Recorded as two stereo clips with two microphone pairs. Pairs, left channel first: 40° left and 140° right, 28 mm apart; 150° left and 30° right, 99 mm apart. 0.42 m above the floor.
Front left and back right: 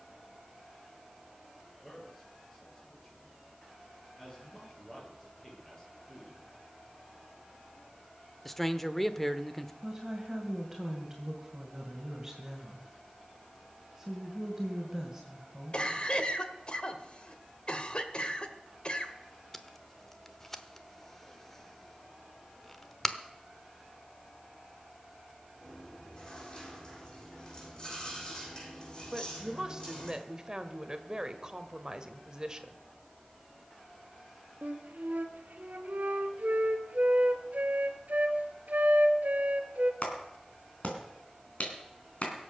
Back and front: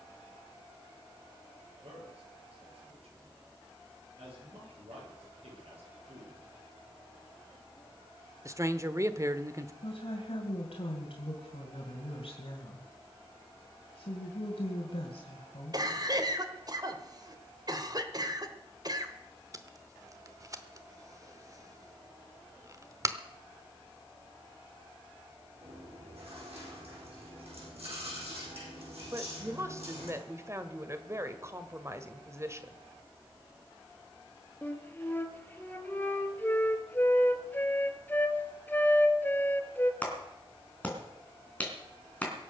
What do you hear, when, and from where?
1.8 s a man speaking: 35° right, 8 m
8.4 s a man speaking: 35° right, 0.8 m
9.8 s a woman speaking: 145° left, 2.5 m
15.7 s a cough: straight ahead, 1.7 m
19.5 s tape being pulled: 35° right, 1.0 m
25.6 s chewing: 25° right, 9 m
29.1 s a woman speaking: 85° right, 1.3 m
34.6 s a flute: 140° right, 1.5 m
40.0 s a clap: 75° left, 3.5 m